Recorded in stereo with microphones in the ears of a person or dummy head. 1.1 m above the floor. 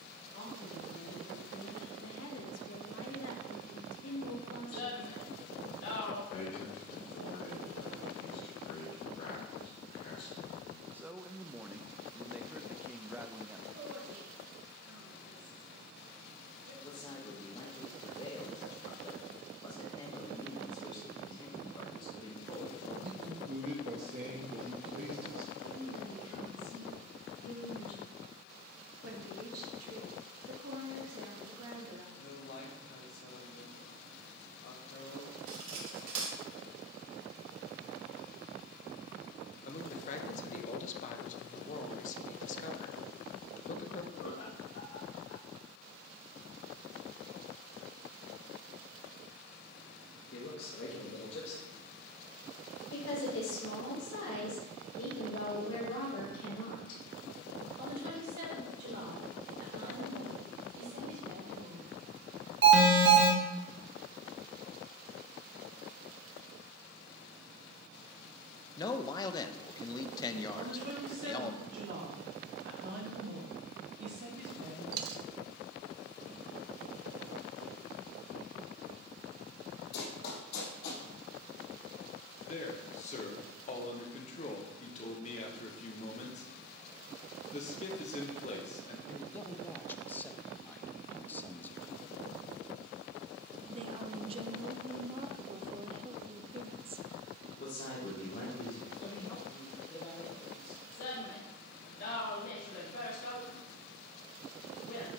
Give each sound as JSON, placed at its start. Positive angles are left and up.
{"t": 0.3, "sound": "a woman speaking", "side_deg": 65, "distance_m": 3.0}
{"t": 2.0, "sound": "a woman speaking", "side_deg": 70, "distance_m": 1.3}
{"t": 4.7, "sound": "a woman speaking", "side_deg": 65, "distance_m": 3.0}
{"t": 6.3, "sound": "a man speaking", "side_deg": 75, "distance_m": 3.5}
{"t": 10.9, "sound": "a man speaking", "side_deg": -10, "distance_m": 0.5}
{"t": 13.7, "sound": "a woman speaking", "side_deg": -80, "distance_m": 1.5}
{"t": 16.8, "sound": "a man speaking", "side_deg": 25, "distance_m": 1.6}
{"t": 23.0, "sound": "a man speaking", "side_deg": -35, "distance_m": 1.0}
{"t": 25.7, "sound": "a woman speaking", "side_deg": 80, "distance_m": 3.5}
{"t": 29.0, "sound": "a woman speaking", "side_deg": -75, "distance_m": 2.5}
{"t": 32.1, "sound": "a man speaking", "side_deg": 60, "distance_m": 2.5}
{"t": 35.5, "sound": "cutlery clinking", "side_deg": -80, "distance_m": 1.6}
{"t": 39.6, "sound": "a man speaking", "side_deg": 45, "distance_m": 0.9}
{"t": 44.2, "sound": "laughter", "side_deg": 80, "distance_m": 4.0}
{"t": 50.3, "sound": "a man speaking", "side_deg": 65, "distance_m": 1.8}
{"t": 52.9, "sound": "a woman speaking", "side_deg": 80, "distance_m": 3.5}
{"t": 57.8, "sound": "a woman speaking", "side_deg": -75, "distance_m": 4.5}
{"t": 62.6, "sound": "an alarm", "side_deg": -65, "distance_m": 1.7}
{"t": 68.8, "sound": "a man speaking", "side_deg": 25, "distance_m": 0.6}
{"t": 70.5, "sound": "a woman speaking", "side_deg": -55, "distance_m": 2.0}
{"t": 74.9, "sound": "a dropped coin", "side_deg": -55, "distance_m": 0.6}
{"t": 79.9, "sound": "running footsteps", "side_deg": 65, "distance_m": 2.5}
{"t": 82.4, "sound": "a man speaking", "side_deg": 30, "distance_m": 1.0}
{"t": 89.1, "sound": "a man speaking", "side_deg": 10, "distance_m": 0.7}
{"t": 93.7, "sound": "a woman speaking", "side_deg": -30, "distance_m": 0.7}
{"t": 97.6, "sound": "a man speaking", "side_deg": 55, "distance_m": 3.5}
{"t": 99.0, "sound": "a man speaking", "side_deg": 20, "distance_m": 1.2}
{"t": 100.9, "sound": "a woman speaking", "side_deg": 55, "distance_m": 2.5}